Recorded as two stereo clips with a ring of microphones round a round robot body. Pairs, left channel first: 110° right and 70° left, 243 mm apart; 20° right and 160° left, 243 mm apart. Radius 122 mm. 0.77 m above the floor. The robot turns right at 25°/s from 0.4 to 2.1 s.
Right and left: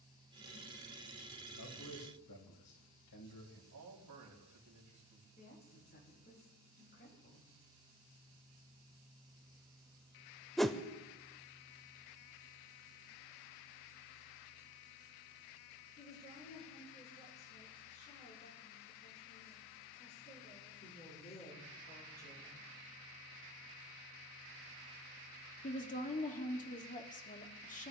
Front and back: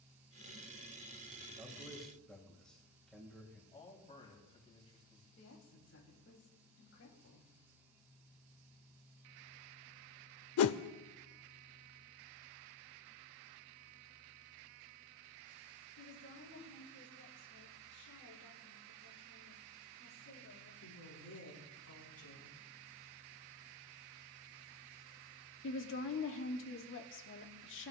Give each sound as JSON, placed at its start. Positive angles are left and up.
{"t": 1.6, "sound": "a man speaking", "azimuth_deg": -125, "distance_m": 3.5}
{"t": 3.7, "sound": "a man speaking", "azimuth_deg": 45, "distance_m": 4.0}
{"t": 5.4, "sound": "a woman speaking", "azimuth_deg": -60, "distance_m": 5.0}
{"t": 10.6, "sound": "a whoosh", "azimuth_deg": -25, "distance_m": 0.6}
{"t": 16.0, "sound": "a woman speaking", "azimuth_deg": -50, "distance_m": 8.0}
{"t": 20.8, "sound": "a woman speaking", "azimuth_deg": -55, "distance_m": 7.5}
{"t": 25.6, "sound": "a woman speaking", "azimuth_deg": -55, "distance_m": 1.8}